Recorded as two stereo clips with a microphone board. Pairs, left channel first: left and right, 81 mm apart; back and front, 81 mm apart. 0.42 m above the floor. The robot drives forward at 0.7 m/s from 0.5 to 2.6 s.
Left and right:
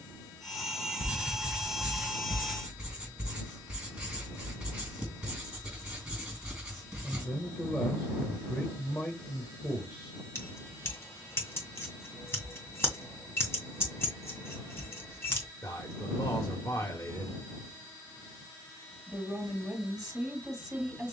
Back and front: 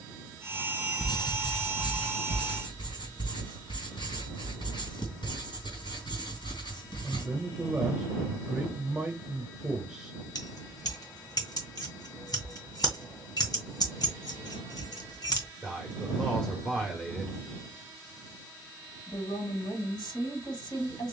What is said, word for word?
And then it allows for great might and force. Guys, the laws are violated. The Roman women saved the city of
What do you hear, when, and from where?
1.0 s writing: 160° right, 2.0 m; by 7.2 s 170° right, 3 m
7.0 s a man speaking: 70° left, 1.1 m
10.3 s keys jangling: 150° left, 2.0 m
15.6 s a man speaking: 110° left, 1.2 m
19.1 s a woman speaking: 170° right, 3 m